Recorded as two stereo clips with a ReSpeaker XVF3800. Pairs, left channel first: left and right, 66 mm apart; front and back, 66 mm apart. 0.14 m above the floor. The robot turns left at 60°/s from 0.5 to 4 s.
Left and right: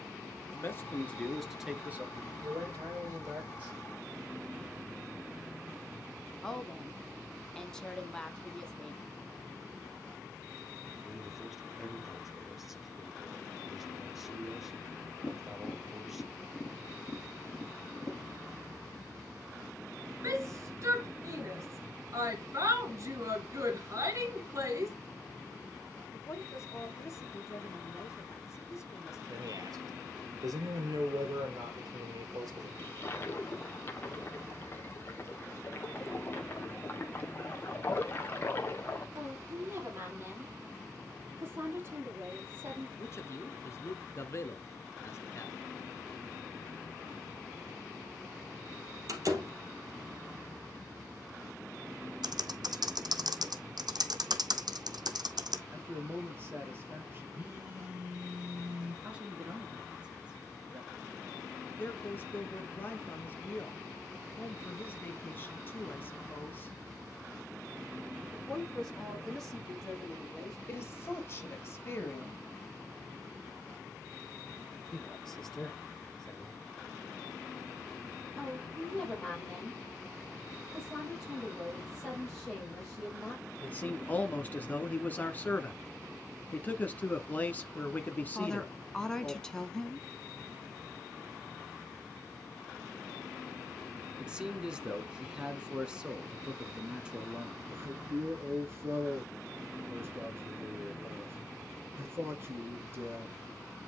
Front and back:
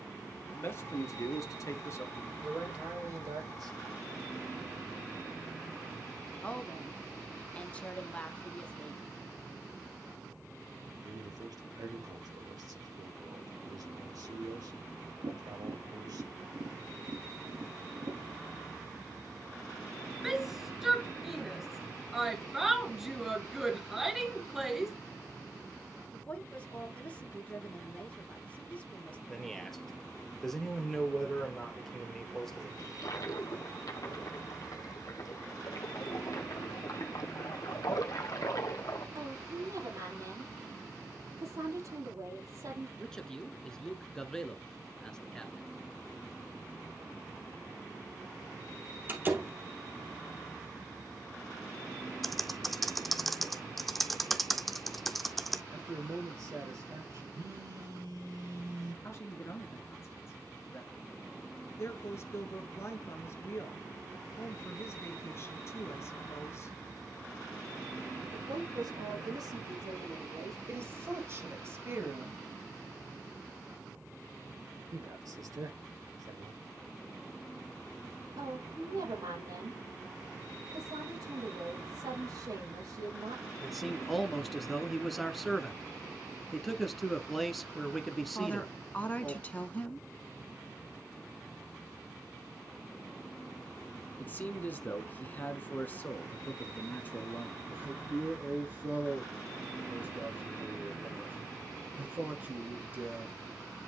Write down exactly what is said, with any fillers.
The Mexicans do is to take this up to the You're right now in the back. Hold on. And Sheridan laughed dubiously. Being the first agriculturalists of Puerto Wisconsin, cattle horse. Mister Penis, I found you a good hiding place. Before he goes all innocently driven on motorbikes, peaceful must. Then he asks, does anyone know whether or not the King of Meatballs has a Oh, never mind then. Cassandra turned away and suddenly. Which of you is Luke Gavrilo? Asked the captain. After a moment's satisfaction. How should he get on with them hostiles? Rebecca. There goes Gilbert Blythe on his wheel. Home for his vacation too, I suppose. The point was all innocently driven anyway. It is such an experience. You got it, sister, said one. Oh, never mind then. Cassandra turned away in sudden shame as she had not. It seemed almost as though he was our servant. He took us to a place where we could be seated. Father, ought I oh. to tell him? It seemed as though he had for a soul a book of the natural law. My dear old fellow, burst out Sir Henry at last. I thought you were dead.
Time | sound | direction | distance
0.5 | a man speaking | 55° left | 1.9 m
2.4 | a man speaking | 90° right | 5.5 m
6.4 | a woman speaking | 25° left | 1.1 m
11.0 | a man speaking | 175° right | 3 m
15.2 | tapping | 160° left | 3.5 m
20.2 | a shout | 95° right | 2.5 m
26.1 | a woman speaking | 65° left | 2.0 m
29.3 | a man speaking | 80° right | 2.5 m
32.8 | a toilet flushing | 30° left | 1.2 m
39.1 | a woman speaking | 145° right | 4 m
43.0 | a man speaking | 75° left | 1.3 m
49.1 | a door slam | 120° right | 3 m
52.2 | typing on a keyboard | 85° right | 1.0 m
55.7 | a man speaking | 145° right | 2.5 m
57.3 | a phone buzzing | 155° right | 6.5 m
59.0 | a man speaking | 25° right | 2 m
61.8 | a woman speaking | 35° left | 1.9 m
68.3 | a woman speaking | 175° left | 5 m
70.7 | a woman speaking | 135° left | 3 m
74.9 | a man speaking | 170° left | 3 m
78.4 | a woman speaking | 175° left | 5.5 m
83.6 | a man speaking | 90° left | 1.1 m
88.3 | a woman speaking | 20° left | 1.1 m
94.2 | a man speaking | 30° right | 1.2 m
97.7 | a man speaking | 125° right | 2 m